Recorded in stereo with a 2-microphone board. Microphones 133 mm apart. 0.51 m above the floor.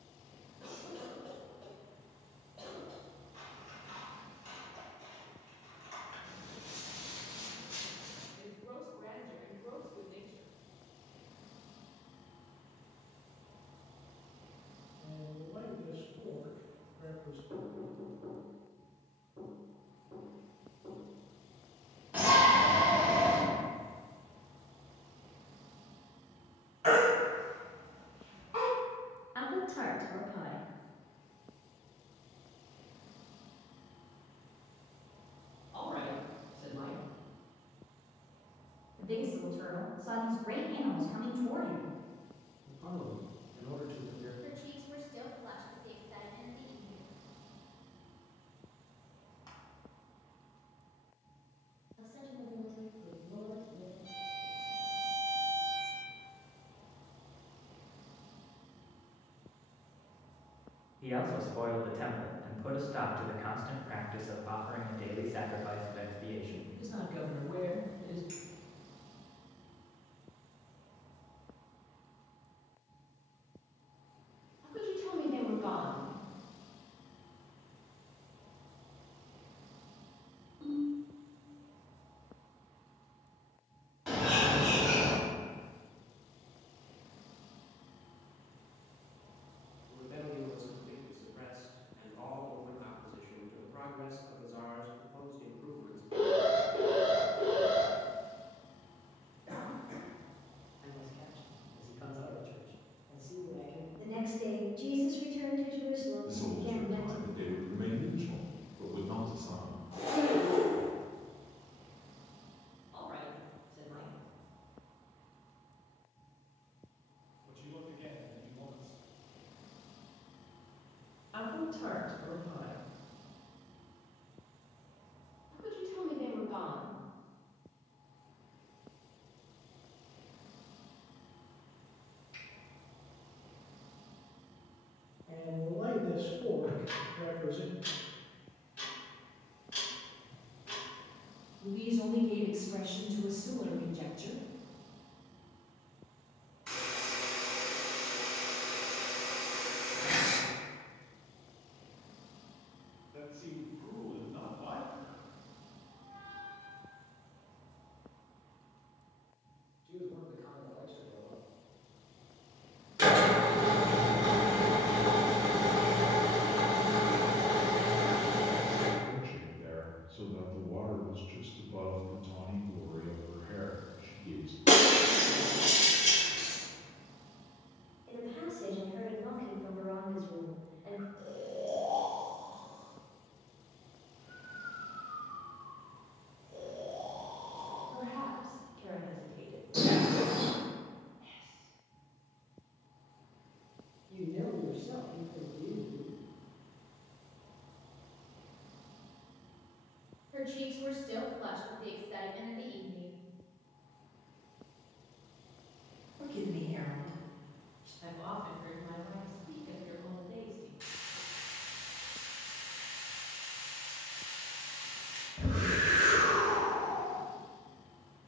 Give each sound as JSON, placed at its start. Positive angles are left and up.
{"t": 0.6, "sound": "a cough", "side_deg": -10, "distance_m": 1.5}
{"t": 3.3, "sound": "scissors", "side_deg": -75, "distance_m": 1.9}
{"t": 6.2, "sound": "footsteps", "side_deg": 70, "distance_m": 1.2}
{"t": 8.4, "sound": "a woman speaking", "side_deg": 25, "distance_m": 1.1}
{"t": 15.0, "sound": "a man speaking", "side_deg": -10, "distance_m": 1.9}
{"t": 17.5, "sound": "knocking", "side_deg": -60, "distance_m": 1.8}
{"t": 22.1, "sound": "a shout", "side_deg": -15, "distance_m": 0.8}
{"t": 26.8, "sound": "a baby crying", "side_deg": -60, "distance_m": 1.1}
{"t": 29.4, "sound": "a woman speaking", "side_deg": 20, "distance_m": 0.7}
{"t": 35.7, "sound": "a woman speaking", "side_deg": 45, "distance_m": 1.3}
{"t": 39.0, "sound": "a woman speaking", "side_deg": -35, "distance_m": 1.4}
{"t": 42.7, "sound": "a man speaking", "side_deg": -15, "distance_m": 0.7}
{"t": 44.4, "sound": "a woman speaking", "side_deg": -20, "distance_m": 0.7}
{"t": 49.5, "sound": "crushing", "side_deg": 30, "distance_m": 0.7}
{"t": 52.0, "sound": "a woman speaking", "side_deg": -60, "distance_m": 1.6}
{"t": 54.0, "sound": "a violin", "side_deg": 30, "distance_m": 1.0}
{"t": 61.0, "sound": "a man speaking", "side_deg": -5, "distance_m": 0.7}
{"t": 66.7, "sound": "a man speaking", "side_deg": 10, "distance_m": 1.4}
{"t": 68.3, "sound": "a clink", "side_deg": -70, "distance_m": 1.2}
{"t": 74.6, "sound": "a woman speaking", "side_deg": -5, "distance_m": 1.2}
{"t": 80.6, "sound": "a ringtone", "side_deg": -20, "distance_m": 1.3}
{"t": 84.1, "sound": "a bird", "side_deg": 0, "distance_m": 0.9}
{"t": 89.9, "sound": "a man speaking", "side_deg": 20, "distance_m": 0.8}
{"t": 96.1, "sound": "an alarm", "side_deg": -45, "distance_m": 0.8}
{"t": 99.5, "sound": "a cough", "side_deg": -40, "distance_m": 2.0}
{"t": 100.8, "sound": "a man speaking", "side_deg": 10, "distance_m": 0.9}
{"t": 104.0, "sound": "a woman speaking", "side_deg": -35, "distance_m": 1.0}
{"t": 106.2, "sound": "a man speaking", "side_deg": -30, "distance_m": 0.8}
{"t": 109.9, "sound": "a zipper", "side_deg": 50, "distance_m": 0.8}
{"t": 112.9, "sound": "a woman speaking", "side_deg": 0, "distance_m": 1.4}
{"t": 117.5, "sound": "a man speaking", "side_deg": -55, "distance_m": 1.5}
{"t": 121.3, "sound": "a woman speaking", "side_deg": 35, "distance_m": 1.2}
{"t": 125.5, "sound": "a woman speaking", "side_deg": -35, "distance_m": 1.7}
{"t": 132.3, "sound": "a finger snap", "side_deg": 35, "distance_m": 1.0}
{"t": 135.3, "sound": "a man speaking", "side_deg": 35, "distance_m": 1.0}
{"t": 136.6, "sound": "ticking", "side_deg": 10, "distance_m": 1.7}
{"t": 141.6, "sound": "a woman speaking", "side_deg": 30, "distance_m": 0.9}
{"t": 146.7, "sound": "a buzzer", "side_deg": 5, "distance_m": 1.8}
{"t": 153.1, "sound": "a man speaking", "side_deg": -15, "distance_m": 1.6}
{"t": 155.9, "sound": "a squeak", "side_deg": -70, "distance_m": 1.8}
{"t": 159.8, "sound": "a man speaking", "side_deg": -10, "distance_m": 1.2}
{"t": 163.0, "sound": "a drill", "side_deg": -30, "distance_m": 0.9}
{"t": 169.0, "sound": "a man speaking", "side_deg": -50, "distance_m": 1.4}
{"t": 174.7, "sound": "breaking glass", "side_deg": 75, "distance_m": 1.2}
{"t": 176.3, "sound": "a dropped coin", "side_deg": -75, "distance_m": 1.7}
{"t": 178.1, "sound": "a woman speaking", "side_deg": -20, "distance_m": 2.0}
{"t": 181.2, "sound": "snoring", "side_deg": 20, "distance_m": 0.9}
{"t": 187.9, "sound": "a woman speaking", "side_deg": -30, "distance_m": 0.9}
{"t": 189.7, "sound": "a bird", "side_deg": -30, "distance_m": 1.1}
{"t": 191.2, "sound": "whispering", "side_deg": -25, "distance_m": 2.0}
{"t": 194.1, "sound": "a man speaking", "side_deg": -50, "distance_m": 1.3}
{"t": 200.3, "sound": "a woman speaking", "side_deg": -65, "distance_m": 1.7}
{"t": 206.2, "sound": "a woman speaking", "side_deg": -65, "distance_m": 1.9}
{"t": 208.0, "sound": "a woman speaking", "side_deg": -20, "distance_m": 0.7}
{"t": 210.8, "sound": "frying", "side_deg": 10, "distance_m": 1.5}
{"t": 215.4, "sound": "a whoosh", "side_deg": 85, "distance_m": 0.7}